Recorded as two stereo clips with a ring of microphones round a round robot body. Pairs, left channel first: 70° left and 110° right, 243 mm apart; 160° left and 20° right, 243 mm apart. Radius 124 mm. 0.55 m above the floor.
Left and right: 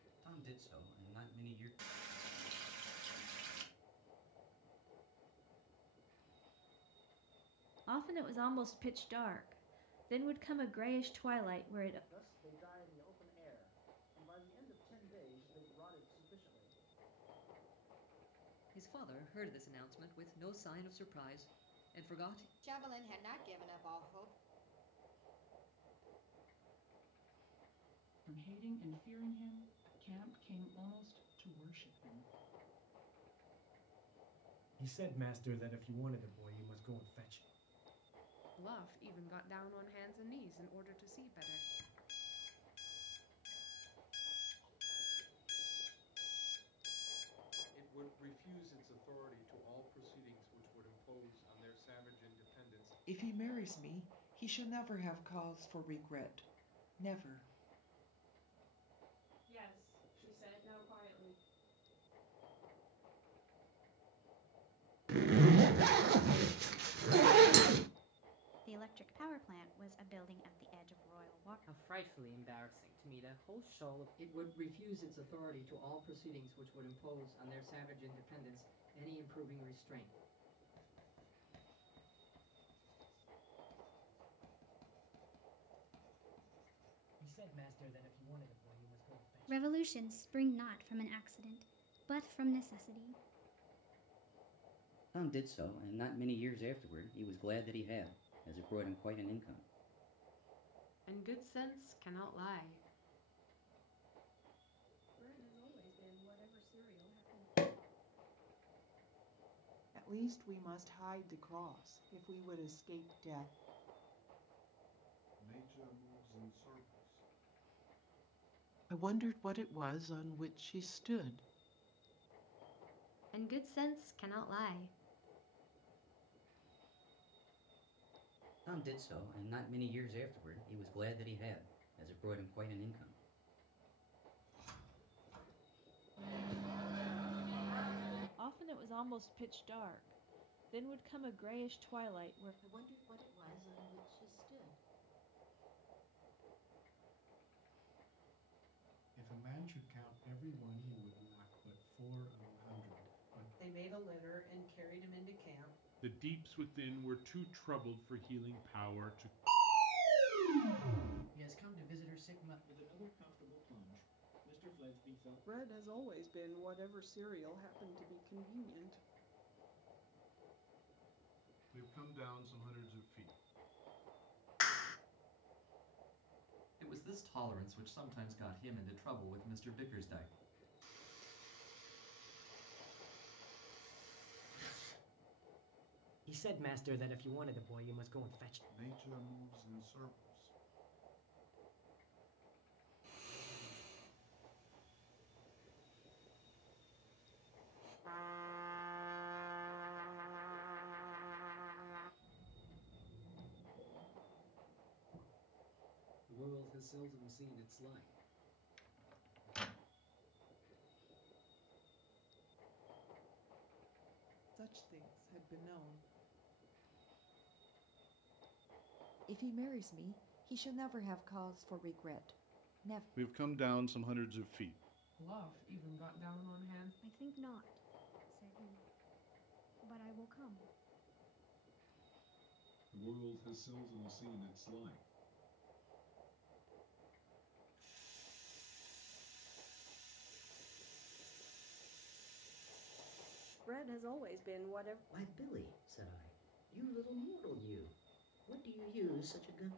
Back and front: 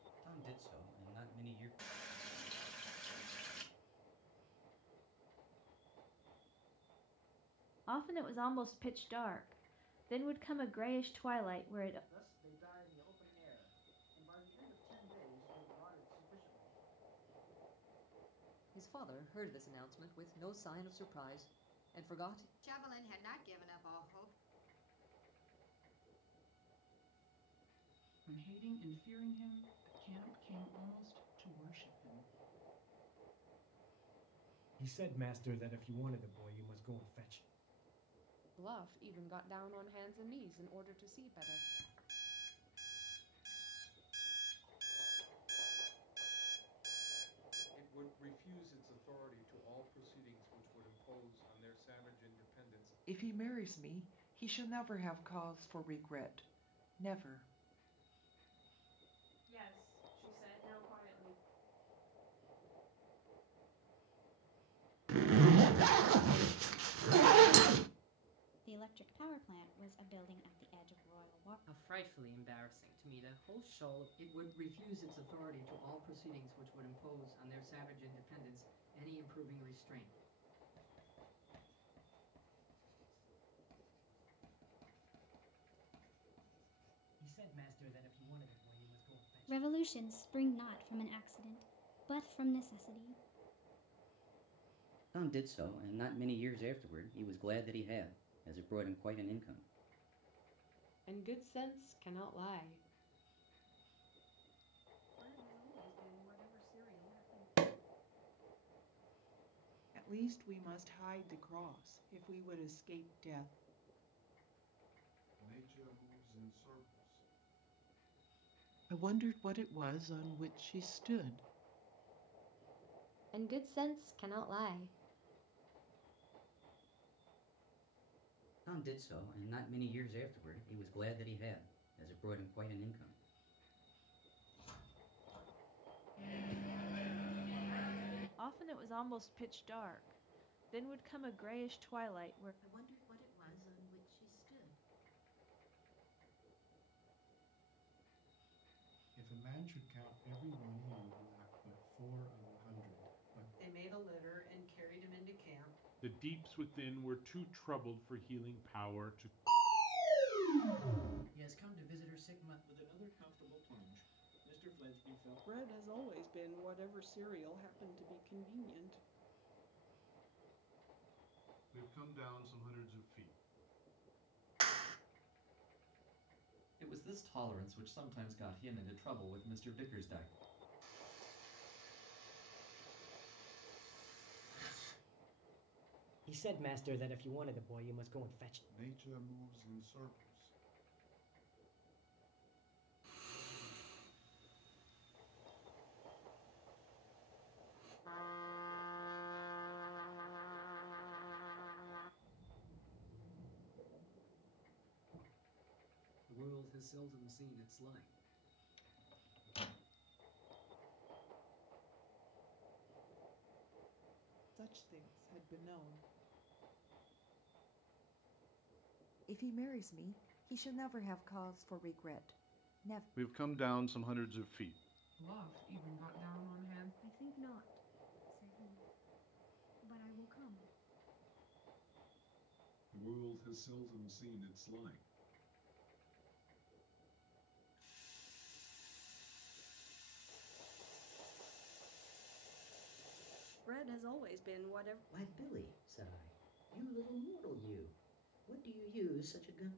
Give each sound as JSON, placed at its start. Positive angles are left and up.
{"t": 0.2, "sound": "a man speaking", "azimuth_deg": -85, "distance_m": 4.0}
{"t": 1.8, "sound": "a running tap", "azimuth_deg": -115, "distance_m": 2.5}
{"t": 7.9, "sound": "a woman speaking", "azimuth_deg": -120, "distance_m": 0.9}
{"t": 12.1, "sound": "a man speaking", "azimuth_deg": -15, "distance_m": 2.0}
{"t": 18.8, "sound": "a man speaking", "azimuth_deg": 90, "distance_m": 1.1}
{"t": 22.6, "sound": "a woman speaking", "azimuth_deg": -175, "distance_m": 1.3}
{"t": 28.3, "sound": "a woman speaking", "azimuth_deg": -40, "distance_m": 8.0}
{"t": 34.8, "sound": "a man speaking", "azimuth_deg": -70, "distance_m": 2.5}
{"t": 38.6, "sound": "a woman speaking", "azimuth_deg": 45, "distance_m": 1.0}
{"t": 41.4, "sound": "an alarm clock", "azimuth_deg": 55, "distance_m": 1.2}
{"t": 47.8, "sound": "a man speaking", "azimuth_deg": 115, "distance_m": 1.9}
{"t": 53.1, "sound": "a woman speaking", "azimuth_deg": 80, "distance_m": 1.4}
{"t": 59.5, "sound": "a woman speaking", "azimuth_deg": -55, "distance_m": 4.5}
{"t": 65.1, "sound": "a zipper", "azimuth_deg": -60, "distance_m": 0.6}
{"t": 68.7, "sound": "a woman speaking", "azimuth_deg": 150, "distance_m": 0.9}
{"t": 71.7, "sound": "a man speaking", "azimuth_deg": -35, "distance_m": 1.1}
{"t": 74.2, "sound": "a man speaking", "azimuth_deg": -55, "distance_m": 6.5}
{"t": 80.8, "sound": "writing", "azimuth_deg": -80, "distance_m": 4.0}
{"t": 87.2, "sound": "a man speaking", "azimuth_deg": -60, "distance_m": 9.0}
{"t": 89.5, "sound": "a woman speaking", "azimuth_deg": -150, "distance_m": 0.8}
{"t": 95.1, "sound": "a man speaking", "azimuth_deg": 20, "distance_m": 0.8}
{"t": 101.1, "sound": "a woman speaking", "azimuth_deg": 95, "distance_m": 1.2}
{"t": 105.2, "sound": "a woman speaking", "azimuth_deg": -45, "distance_m": 7.5}
{"t": 107.6, "sound": "a pop", "azimuth_deg": 10, "distance_m": 0.8}
{"t": 110.0, "sound": "a woman speaking", "azimuth_deg": -45, "distance_m": 1.2}
{"t": 115.4, "sound": "a man speaking", "azimuth_deg": -30, "distance_m": 4.5}
{"t": 118.9, "sound": "a woman speaking", "azimuth_deg": -20, "distance_m": 0.7}
{"t": 123.3, "sound": "a woman speaking", "azimuth_deg": 45, "distance_m": 1.0}
{"t": 128.7, "sound": "a man speaking", "azimuth_deg": -160, "distance_m": 2.0}
{"t": 134.4, "sound": "a cupboard door", "azimuth_deg": -135, "distance_m": 2.5}
{"t": 136.2, "sound": "a microwave", "azimuth_deg": -175, "distance_m": 0.9}
{"t": 138.4, "sound": "a woman speaking", "azimuth_deg": -110, "distance_m": 0.7}
{"t": 142.6, "sound": "a woman speaking", "azimuth_deg": 180, "distance_m": 1.9}
{"t": 149.2, "sound": "a man speaking", "azimuth_deg": -70, "distance_m": 4.0}
{"t": 153.6, "sound": "a woman speaking", "azimuth_deg": -35, "distance_m": 5.0}
{"t": 156.0, "sound": "a man speaking", "azimuth_deg": -120, "distance_m": 1.0}
{"t": 159.5, "sound": "crushing", "azimuth_deg": -125, "distance_m": 1.9}
{"t": 161.3, "sound": "a man speaking", "azimuth_deg": -60, "distance_m": 9.0}
{"t": 162.7, "sound": "a man speaking", "azimuth_deg": -55, "distance_m": 8.0}
{"t": 165.5, "sound": "a woman speaking", "azimuth_deg": -55, "distance_m": 1.0}
{"t": 171.7, "sound": "a man speaking", "azimuth_deg": -30, "distance_m": 5.5}
{"t": 174.6, "sound": "a clap", "azimuth_deg": 40, "distance_m": 1.1}
{"t": 176.8, "sound": "a man speaking", "azimuth_deg": -85, "distance_m": 3.5}
{"t": 180.8, "sound": "a buzzer", "azimuth_deg": -70, "distance_m": 6.0}
{"t": 186.3, "sound": "a man speaking", "azimuth_deg": -85, "distance_m": 1.6}
{"t": 188.7, "sound": "a man speaking", "azimuth_deg": -80, "distance_m": 2.5}
{"t": 193.0, "sound": "snoring", "azimuth_deg": -55, "distance_m": 3.0}
{"t": 198.1, "sound": "a trumpet", "azimuth_deg": -165, "distance_m": 0.8}
{"t": 202.2, "sound": "a splash", "azimuth_deg": -65, "distance_m": 6.0}
{"t": 206.3, "sound": "a man speaking", "azimuth_deg": -45, "distance_m": 7.0}
{"t": 208.8, "sound": "a microwave", "azimuth_deg": 150, "distance_m": 0.6}
{"t": 214.6, "sound": "a woman speaking", "azimuth_deg": -75, "distance_m": 0.9}
{"t": 219.3, "sound": "a woman speaking", "azimuth_deg": -150, "distance_m": 0.6}
{"t": 223.2, "sound": "a man speaking", "azimuth_deg": -120, "distance_m": 0.7}
{"t": 225.2, "sound": "a woman speaking", "azimuth_deg": -40, "distance_m": 7.5}
{"t": 227.0, "sound": "a woman speaking", "azimuth_deg": 160, "distance_m": 1.0}
{"t": 232.9, "sound": "a man speaking", "azimuth_deg": -45, "distance_m": 7.5}
{"t": 237.8, "sound": "a running tap", "azimuth_deg": -175, "distance_m": 2.5}
{"t": 243.7, "sound": "a woman speaking", "azimuth_deg": -35, "distance_m": 1.1}
{"t": 245.1, "sound": "a man speaking", "azimuth_deg": 110, "distance_m": 2.0}